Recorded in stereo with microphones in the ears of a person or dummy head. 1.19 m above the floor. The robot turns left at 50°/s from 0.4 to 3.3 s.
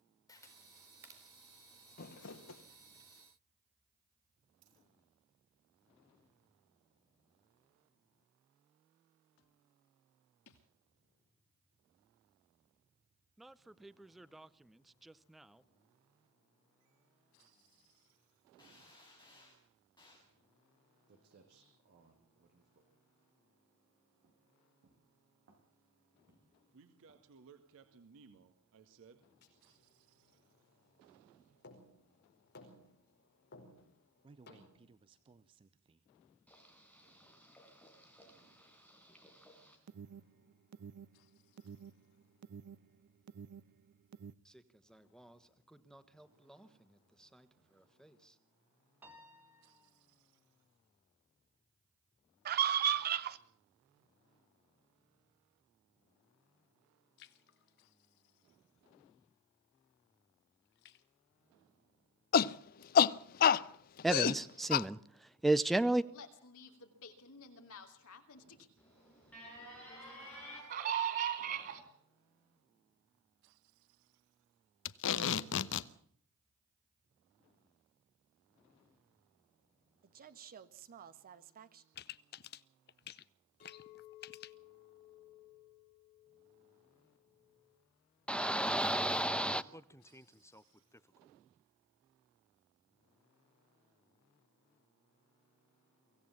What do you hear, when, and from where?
0.3 s a camera shutter: 25° left (ahead or behind), 4 m; by 1.2 s 20° right (ahead or behind), 4 m
1.9 s crumpling: 140° left, 1.8 m; by 2.6 s 105° left, 1.8 m
4.6 s a dropped coin: 75° right (ahead or behind), 10 m
10.5 s a thud: 65° left (ahead or behind), 3 m
13.4 s a man speaking: centre (ahead or behind), 0.6 m
18.6 s a gunshot: 20° left (ahead or behind), 6 m
21.1 s footsteps: 50° right (ahead or behind), 3 m; by 27.2 s 65° right (ahead or behind), 7.5 m
26.7 s a man speaking: 65° right (ahead or behind), 1.8 m
29.4 s tapping: 55° left (ahead or behind), 5 m
34.2 s a man speaking: 30° right (ahead or behind), 0.7 m
36.5 s boiling: 5° left (ahead or behind), 3 m
39.9 s an alarm: 60° right (ahead or behind), 0.7 m
44.5 s a man speaking: 10° left (ahead or behind), 1.4 m
49.0 s a piano: 10° right (ahead or behind), 3.5 m
52.5 s a scream: 55° right (ahead or behind), 1.2 m
57.2 s a splash: 45° left (ahead or behind), 0.6 m
62.3 s a shout: 55° left (ahead or behind), 0.6 m
64.0 s a man speaking: 5° right (ahead or behind), 0.6 m
66.1 s a woman speaking: 75° left (ahead or behind), 3 m
68.8 s an alarm: 5° left (ahead or behind), 10 m
70.7 s a scream: 45° right (ahead or behind), 4 m
74.8 s tape being pulled: 70° left (ahead or behind), 0.8 m
80.0 s a woman speaking: 50° right (ahead or behind), 1.5 m
81.9 s a pop: 50° left (ahead or behind), 0.6 m
83.6 s a clink: 40° left (ahead or behind), 8 m
88.3 s a shout: 10° left (ahead or behind), 0.8 m
89.7 s a man speaking: 10° left (ahead or behind), 0.6 m